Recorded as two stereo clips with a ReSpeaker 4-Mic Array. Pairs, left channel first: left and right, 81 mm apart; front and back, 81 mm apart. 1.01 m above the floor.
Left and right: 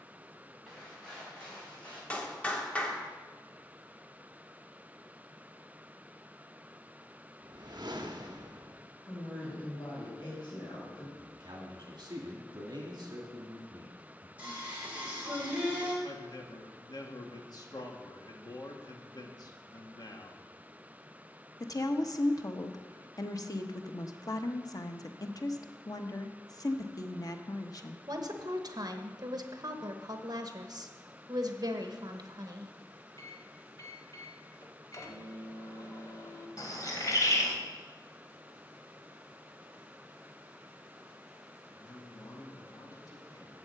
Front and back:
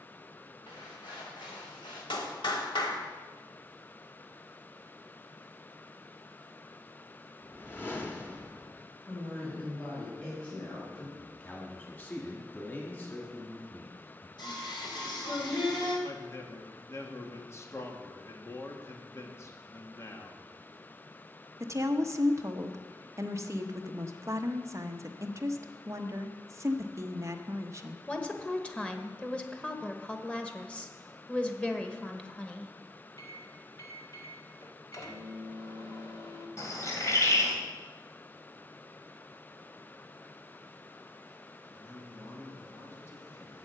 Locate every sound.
0.7 s footsteps: 5° left, 5 m; by 2.0 s 15° left, 4 m
2.1 s a clap: 15° left, 1.5 m
7.4 s a whoosh: 65° right, 1.1 m
9.1 s a woman speaking: 75° left, 5 m
11.2 s a man speaking: 65° right, 1.8 m
14.4 s singing: 20° right, 3.5 m
16.0 s a man speaking: 55° left, 1.4 m
21.6 s a woman speaking: 130° left, 0.9 m
28.1 s a woman speaking: 75° right, 1.2 m
33.2 s a microwave: 40° left, 1.6 m
36.6 s a bird: 45° left, 1.9 m
41.6 s a man speaking: 55° left, 2.5 m